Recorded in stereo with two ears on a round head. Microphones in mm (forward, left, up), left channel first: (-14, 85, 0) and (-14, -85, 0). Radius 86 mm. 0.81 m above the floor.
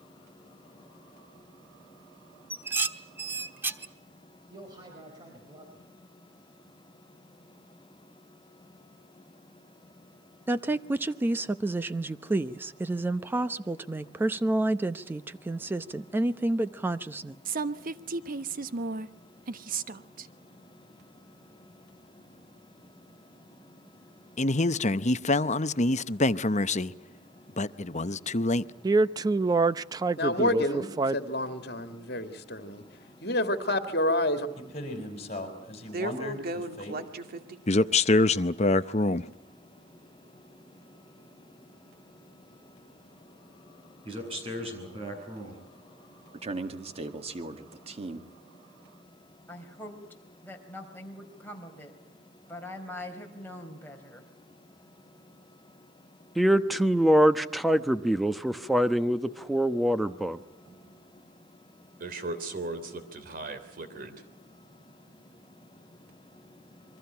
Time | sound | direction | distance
2.5 | dishes clattering | 10° right (ahead or behind) | 1.2 m
4.5 | a man speaking | 25° right (ahead or behind) | 4.5 m
10.5 | a woman speaking | 10° right (ahead or behind) | 0.8 m
17.4 | a woman speaking | 50° right (ahead or behind) | 1.2 m
24.4 | a man speaking | 40° left (ahead or behind) | 0.7 m
28.8 | a man speaking | 20° right (ahead or behind) | 0.5 m
30.2 | a man speaking | 60° left (ahead or behind) | 2 m
34.6 | a man speaking | 35° left (ahead or behind) | 5.5 m
35.9 | a woman speaking | 55° right (ahead or behind) | 2.5 m
37.7 | a man speaking | 35° left (ahead or behind) | 0.5 m
44.0 | a man speaking | 30° right (ahead or behind) | 7.5 m
46.3 | a man speaking | 35° right (ahead or behind) | 2 m
49.5 | a woman speaking | 10° left (ahead or behind) | 4 m
56.4 | a man speaking | centre (ahead or behind) | 0.9 m
62.0 | a man speaking | 50° right (ahead or behind) | 3.5 m